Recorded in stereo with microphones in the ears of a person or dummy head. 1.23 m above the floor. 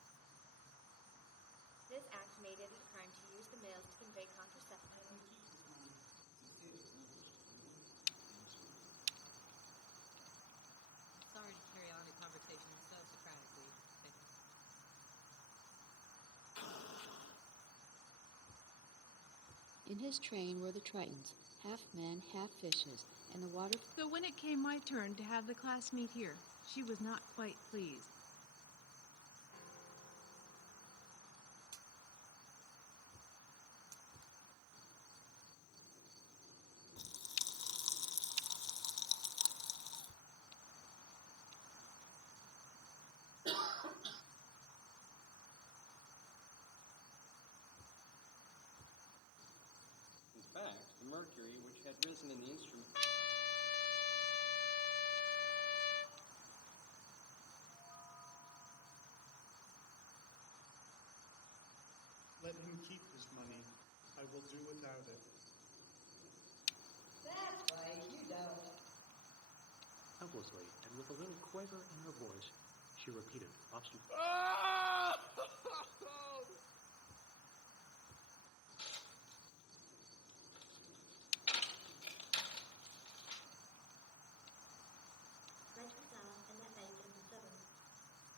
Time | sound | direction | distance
1.9 | a woman speaking | 5° right (ahead or behind) | 2.5 m
4.9 | a man speaking | 70° left (ahead or behind) | 9 m
6.4 | a man speaking | 40° left (ahead or behind) | 7.5 m
11.1 | a man speaking | 50° left (ahead or behind) | 1.4 m
16.6 | an explosion | 90° left | 1.2 m
19.9 | a woman speaking | 35° right (ahead or behind) | 0.7 m
24.0 | a woman speaking | 50° left (ahead or behind) | 0.5 m
29.5 | a piano | 35° left (ahead or behind) | 3 m
31.7 | a crack | 20° right (ahead or behind) | 0.8 m
37.0 | a pop | 50° left (ahead or behind) | 0.9 m
43.5 | a cough | 30° right (ahead or behind) | 0.9 m
50.3 | a man speaking | 40° left (ahead or behind) | 1.8 m
52.9 | a trumpet | 60° left (ahead or behind) | 1.0 m
57.7 | a chime | 10° right (ahead or behind) | 6 m
62.4 | a man speaking | 45° left (ahead or behind) | 3 m
67.2 | a woman speaking | 30° left (ahead or behind) | 6.5 m
70.2 | a man speaking | 5° left (ahead or behind) | 1.4 m
74.1 | crying | 10° left (ahead or behind) | 0.9 m
78.8 | dishes clattering | 30° left (ahead or behind) | 2.5 m
85.8 | a woman speaking | 10° left (ahead or behind) | 5.5 m